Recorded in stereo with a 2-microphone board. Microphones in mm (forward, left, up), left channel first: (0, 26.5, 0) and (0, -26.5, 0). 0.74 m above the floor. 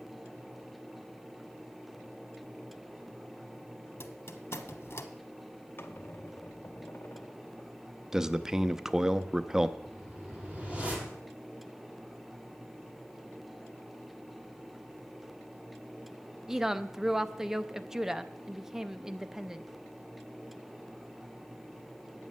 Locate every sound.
4.0 s a squeak: 50° left (ahead or behind), 1.0 m
5.8 s a squeak: 45° left (ahead or behind), 0.8 m
8.1 s a man speaking: 10° right (ahead or behind), 0.5 m
9.8 s a whoosh: 25° right (ahead or behind), 5 m
16.5 s a woman speaking: 10° right (ahead or behind), 0.5 m